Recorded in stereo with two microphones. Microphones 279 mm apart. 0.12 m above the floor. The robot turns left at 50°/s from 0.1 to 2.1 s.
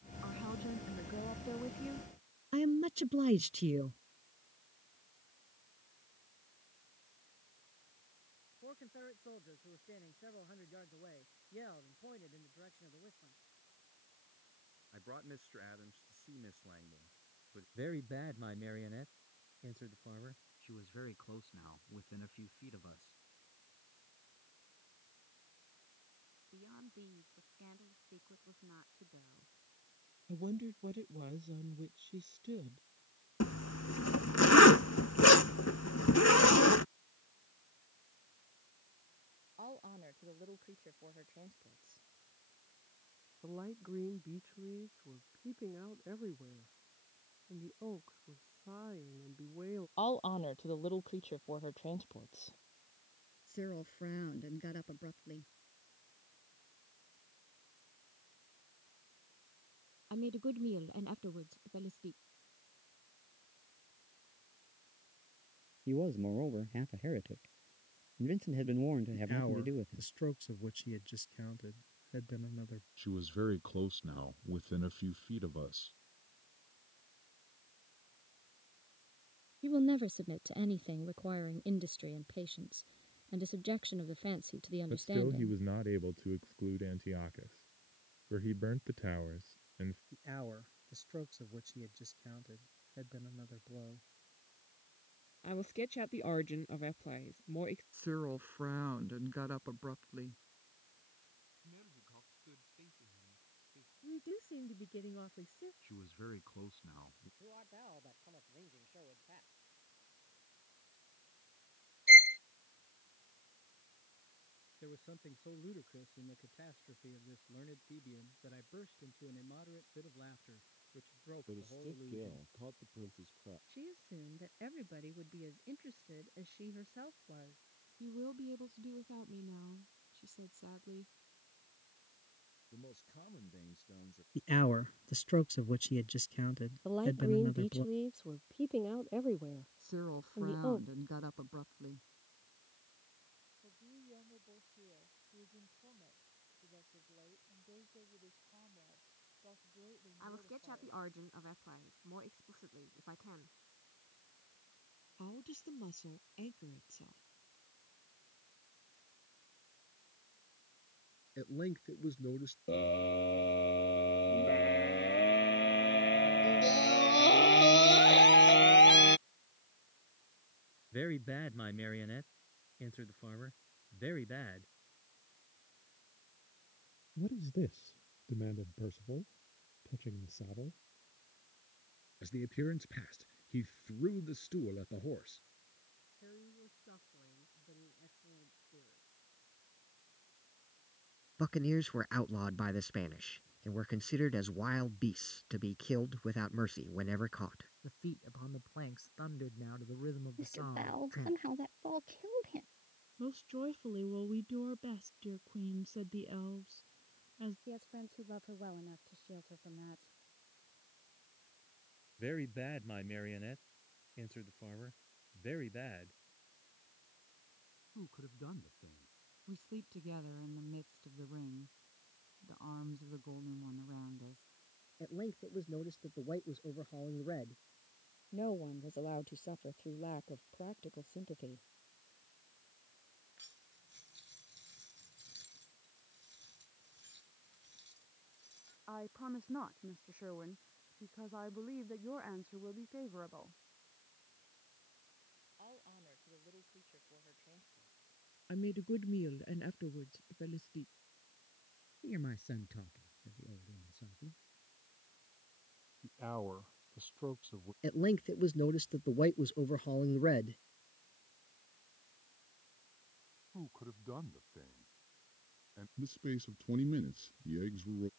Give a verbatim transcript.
Are Haljan and the girl up there with you? I am much obliged to you. Four Confederate soldiers who were standing several hundred yards away yelled and pointed in the direction of the whistling. I brought Mister Adams to see Miss Langmore, but... Very bad, my marionette, answered the farmer. She was very close now, within a few feet of us. Beyond these, the scandalous secret was not to go. I wondered what it was on which she stood. All honor to the little creature for her transports. The light green beech leaves were peeping out everywhere, and the oaks were sighing and bewailing. All honor to the little creature for her transports. Cyril frowned and got up abruptly. I made a good meal, and afterwards fell asleep. He was, moreover, half a heretic, and Vincent had been warned to have nothing to do with it. The strokes of which he had just counted had been another. She was very close now, within a few feet of us. He will never submit to anything requiring industry and patience, and a subjection of the fancy to the understanding. But still he was not able to exclude Antiochus, for he burnt the towers, and the hour, the strokes of which he had just counted, had been another blow. I will sketch out the origin of our plays. More ex Cyril frowned and got up abruptly. Merzigoff stood facing him. You do seem to be getting awfully sick. She was very close now. Who art thou that cometh ranging Sherwood past? There was something so ludicrous in the catastrophe of this learned plebeian that I burst into an immoderate fit of laughter, which broke the whole illusion. But a stiff gale caught the prince's crest. She assumed that everybody would be as interested as she herself was. You will be able to do without me now, she said sadly. The most common Banestones are... The hour, the strokes of which he had just counted, the light green beech leaves were peeping out everywhere. Cyril frowned and, and got up abruptly. Younger Beausier, who was in torment, suggested late and gazed over his comrades, thus greatly I will sketch out the origin of our plays, more explicitly, if I can. How does the muscle anchor itself? At length it was noticed... Very bad, my marionette, answered the farmer. Very bad. What is this? Demanded Percival, touching the saddle. As the appearance passed, he threw the stool at the horse. Harry was shuffling, but in excellent spirits. Buccaneers were outlawed by the Spanish, and were considered as wild beasts to be killed without mercy whenever caught. The feet upon the planks thundered now to the rhythm of the Mister song. Bell, somehow that fall killed him. Most joyfully will we do our best, dear Queen, said the elves. As she has friends who love her well enough to shield her from that. Very bad, my marionette, answered the farmer. Very bad. Who could have done the thing? We sleep together in the midst of the ring, the arms of the Golden One around us. At length it was noticed that the white was overhauling the red. No one was allowed to suffer through lack of practical sympathy. I promise not, Mister Sherwin, because I believe that your answer will be favorable. All honor to the little creature for her transport. I made a good meal, and afterwards fell asleep. Hear my son talking, said the old woman softly. The hour, the strokes of which... At length it was noticed that the white was overhauling the red. Who could have done the thing? And in the space of twenty minutes, the eggs were...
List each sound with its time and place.
0.2 s a woman speaking: 80° left; by 2.1 s 10° right
2.5 s a woman speaking: 25° right (ahead or behind)
8.6 s a man speaking: 45° left (ahead or behind)
14.9 s a man speaking: 50° right (ahead or behind)
17.8 s a man speaking: 40° right (ahead or behind)
20.6 s a man speaking: 70° left (ahead or behind)
26.5 s a woman speaking: 85° right
30.3 s a woman speaking: 40° right (ahead or behind)
33.4 s a zipper: 65° left (ahead or behind)
39.6 s a woman speaking: 30° right (ahead or behind)
43.4 s a woman speaking: 10° right (ahead or behind)
50.0 s a woman speaking: 25° left (ahead or behind)
53.5 s a woman speaking: 30° left (ahead or behind)
60.1 s a woman speaking: 70° right (ahead or behind)
65.9 s a man speaking: 25° right (ahead or behind)
69.1 s a man speaking: 50° left (ahead or behind)
73.0 s a man speaking: 50° right (ahead or behind)
79.6 s a woman speaking: 20° right (ahead or behind)
84.9 s a man speaking: 50° right (ahead or behind)
90.1 s a man speaking: 15° right (ahead or behind)
95.4 s a woman speaking: 25° left (ahead or behind)
97.9 s a woman speaking: 10° right (ahead or behind)
101.6 s a man speaking: 85° right
104.0 s a woman speaking: 45° left (ahead or behind)
105.8 s a man speaking: 85° left
107.4 s a man speaking: 30° right (ahead or behind)
112.1 s a violin: 50° right (ahead or behind)
114.8 s a man speaking: 40° left (ahead or behind)
121.5 s a man speaking: 20° right (ahead or behind)
123.7 s a woman speaking: 35° right (ahead or behind)
128.0 s a woman speaking: 70° right (ahead or behind)
132.7 s a man speaking: 35° left (ahead or behind)
134.3 s a man speaking: 30° left (ahead or behind)
136.8 s a woman speaking: 5° right (ahead or behind)
139.8 s a woman speaking: 70° right (ahead or behind)
143.6 s a woman speaking: 25° right (ahead or behind)
150.2 s a woman speaking: 70° right (ahead or behind)
155.2 s a woman speaking: 60° left (ahead or behind)
161.4 s a man speaking: 35° left (ahead or behind)
162.7 s a scream: 40° left (ahead or behind)
170.9 s a man speaking: 5° left (ahead or behind)
177.2 s a man speaking: 40° left (ahead or behind)
182.2 s a man speaking: 45° left (ahead or behind)
186.2 s a woman speaking: 55° left (ahead or behind)
191.4 s a man speaking: centre (ahead or behind)
197.8 s a man speaking: 55° left (ahead or behind)
200.4 s a woman speaking: 30° right (ahead or behind)
203.2 s a woman speaking: 25° right (ahead or behind)
207.7 s a woman speaking: 35° right (ahead or behind)
212.2 s a man speaking: 5° left (ahead or behind)
217.9 s a man speaking: 75° left (ahead or behind)
219.5 s a woman speaking: 65° right (ahead or behind)
225.0 s a man speaking: 15° left (ahead or behind)
228.3 s a woman speaking: 30° left (ahead or behind)
233.4 s cutlery clinking: 40° right (ahead or behind)
238.9 s a woman speaking: 5° right (ahead or behind)
245.6 s a woman speaking: 30° right (ahead or behind)
248.5 s a woman speaking: 55° left (ahead or behind)
252.0 s a man speaking: 35° left (ahead or behind)
256.0 s a man speaking: 5° right (ahead or behind)
257.8 s a man speaking: 30° left (ahead or behind)
263.5 s a man speaking: 5° right (ahead or behind)
266.0 s a man speaking: 30° right (ahead or behind)